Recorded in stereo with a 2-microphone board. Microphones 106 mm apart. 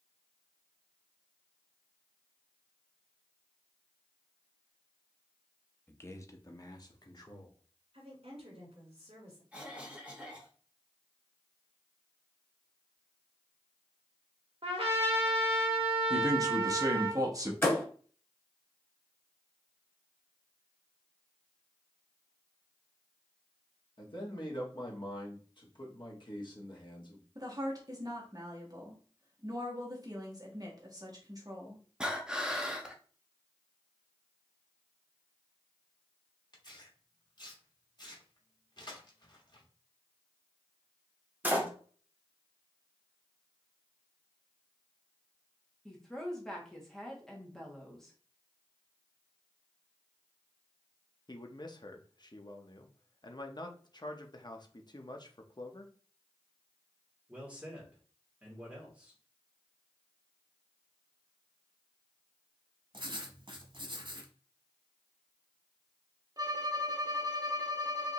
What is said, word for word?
I gazed at the mass of control. Having entered into the service of... He thinks with the same thoughts if... I then made up my mind to put my case in the hands of... But the heart is not malleable, nor will the feelings admit of such control. He throws back his head and bellows. He would miss her, she well knew. And might not the charge of the house be too much for Clover? Well said. And what else?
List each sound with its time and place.
5.9 s a man speaking: 20° left (ahead or behind), 0.6 m; by 7.6 s 40° left (ahead or behind), 1.5 m
7.9 s a woman speaking: 65° right (ahead or behind), 2.5 m
9.5 s a cough: 10° right (ahead or behind), 1.2 m
14.6 s a trumpet: 65° right (ahead or behind), 1.4 m
16.1 s a man speaking: 35° right (ahead or behind), 0.9 m
17.6 s a thud: 20° left (ahead or behind), 1.5 m
24.0 s a man speaking: 45° left (ahead or behind), 1.4 m
27.4 s a woman speaking: 35° right (ahead or behind), 1.3 m
32.0 s breathing: 10° right (ahead or behind), 0.7 m
36.5 s tearing paper: 45° left (ahead or behind), 1.1 m
41.4 s a door slam: 15° right (ahead or behind), 0.8 m
45.9 s a woman speaking: 5° left (ahead or behind), 1.2 m
51.3 s a man speaking: 40° left (ahead or behind), 0.7 m
57.3 s a man speaking: 15° right (ahead or behind), 2.0 m
62.9 s writing: 50° right (ahead or behind), 0.9 m
66.4 s a violin: 35° right (ahead or behind), 0.7 m